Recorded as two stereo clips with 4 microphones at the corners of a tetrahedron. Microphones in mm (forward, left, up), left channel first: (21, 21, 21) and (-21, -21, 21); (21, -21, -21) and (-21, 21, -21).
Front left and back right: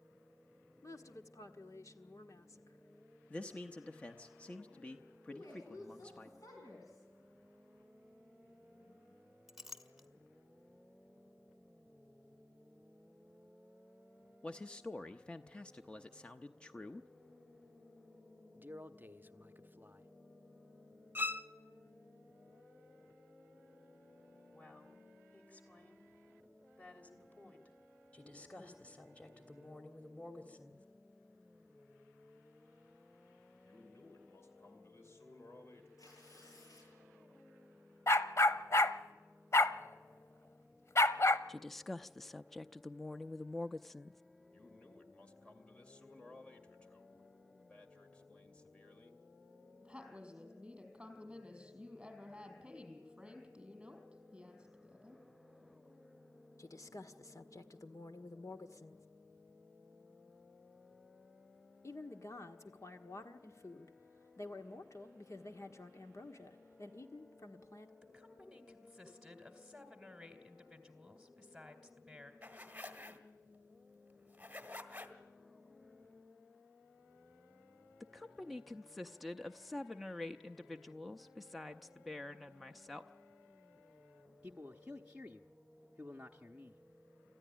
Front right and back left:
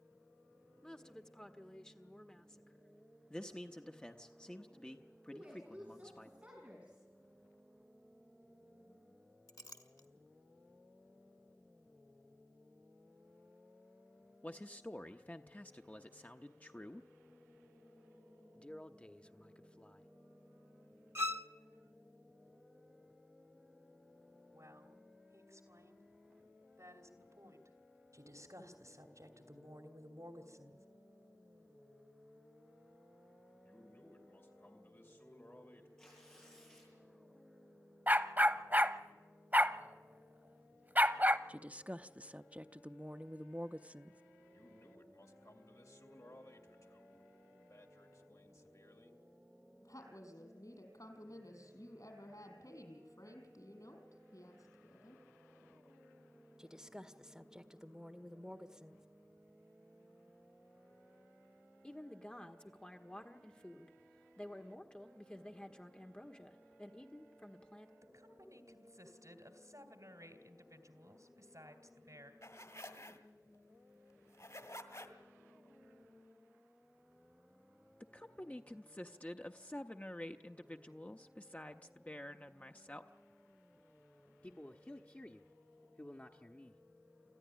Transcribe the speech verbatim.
Most of its population were massacred. This means of defense seems to be pretty frequent among spiders. Was his story, fantastical as it sounded, true? Dear old days when I could fly. Well, he explained, that isn't the point. She discussed the subject of the morning with the Morgesons. You knew it must come to this sooner or later. She discussed the subject of the morning with the Morgesons. You knew it must come to this sooner or later, Joe. Badger explained severely. That was as neat a compliment as you ever had paid you, Frank. Do you know it? He asked the other. She discussed the subject of the morning with the Morgesons. Even the gods required water and food. They were immortal because they had drunk ambrosia, then eaten from the plant. The company consisted of seven or eight individuals besides the bear. The company consisted of seven or eight individuals besides the Baron and myself. People will hear you, who will not hear me.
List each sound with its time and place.
0.8 s a woman speaking: 35° left, 1.6 m
3.3 s a man speaking: 5° left, 1.1 m
5.3 s a woman speaking: 65° left, 5 m
9.5 s a clink: 50° right, 1.5 m
14.4 s a man speaking: 15° right, 0.7 m
18.6 s a man speaking: 105° right, 0.8 m
21.1 s a violin: 170° left, 0.6 m
24.5 s a woman speaking: 110° left, 3.5 m
28.1 s a woman speaking: 115° left, 3 m
33.6 s a man speaking: 5° left, 2.5 m
36.0 s tearing paper: 35° left, 9.5 m
38.1 s a dog barking: 80° left, 0.7 m
41.5 s a woman speaking: 130° left, 0.6 m
44.5 s a man speaking: 25° right, 2.5 m
49.8 s a woman speaking: 60° right, 5 m
56.6 s a woman speaking: 55° left, 1.6 m
61.8 s a woman speaking: 25° left, 1.6 m
68.0 s a woman speaking: 135° left, 2.5 m
72.4 s a zipper: 70° right, 1.8 m
78.0 s a woman speaking: 50° right, 0.6 m
84.4 s a man speaking: 80° right, 0.9 m